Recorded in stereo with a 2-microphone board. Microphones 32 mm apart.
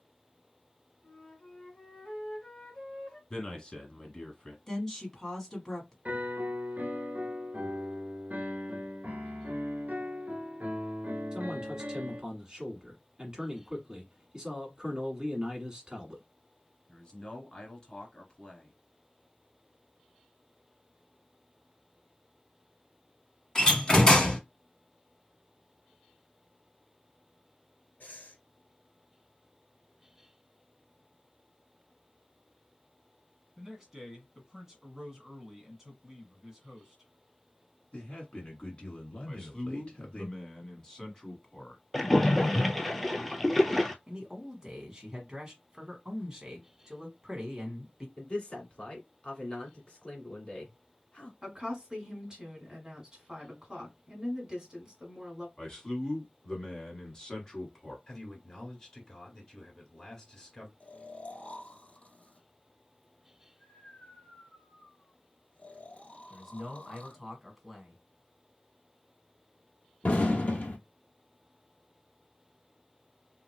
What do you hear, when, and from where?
1.0 s a flute: 25° left (ahead or behind), 1.9 m
3.3 s a man speaking: 30° left (ahead or behind), 2 m
4.7 s a woman speaking: 20° left (ahead or behind), 1.0 m
6.0 s a piano: 65° right (ahead or behind), 0.8 m
11.3 s a man speaking: 25° right (ahead or behind), 1.3 m
16.9 s a man speaking: 25° left (ahead or behind), 1.5 m
23.6 s a door slam: 25° left (ahead or behind), 1.1 m
28.0 s breathing: 65° left (ahead or behind), 1.5 m
33.6 s a man speaking: 15° right (ahead or behind), 1.6 m
37.9 s a man speaking: 35° left (ahead or behind), 1.4 m
39.3 s a man speaking: 20° left (ahead or behind), 1.0 m
41.9 s a splash: 5° left (ahead or behind), 0.7 m
44.1 s a man speaking: 20° right (ahead or behind), 1.1 m
48.2 s a man speaking: 35° left (ahead or behind), 1.6 m
51.4 s a woman speaking: 20° right (ahead or behind), 1.7 m
55.6 s a man speaking: 25° left (ahead or behind), 1.4 m
58.1 s a man speaking: 30° left (ahead or behind), 1.4 m
60.8 s snoring: 55° left (ahead or behind), 1.1 m
66.3 s a man speaking: 5° right (ahead or behind), 1.3 m
70.0 s an explosion: 50° left (ahead or behind), 0.9 m